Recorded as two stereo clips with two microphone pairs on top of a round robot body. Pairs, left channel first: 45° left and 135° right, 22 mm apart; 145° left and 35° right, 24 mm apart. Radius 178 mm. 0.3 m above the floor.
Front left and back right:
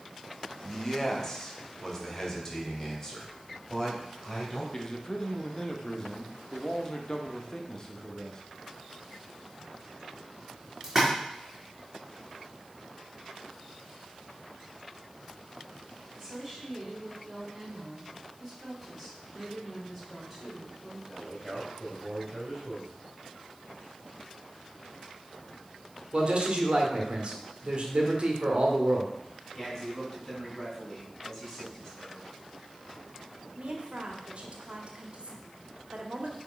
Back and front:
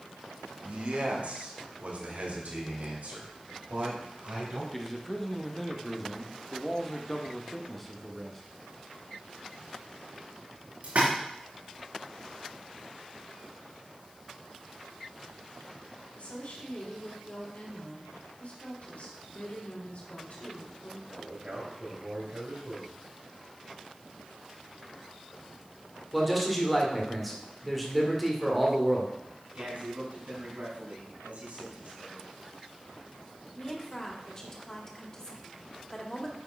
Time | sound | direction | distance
0.6 | a man speaking | 25° right | 1.8 m
4.7 | a man speaking | 80° left | 1.5 m
10.8 | a splash | 60° right | 3.5 m
16.1 | a woman speaking | 140° left | 4 m
21.1 | a man speaking | 75° right | 3 m
26.1 | a man speaking | 130° right | 2 m
29.6 | a man speaking | 35° right | 4 m
33.5 | a woman speaking | 155° right | 2.0 m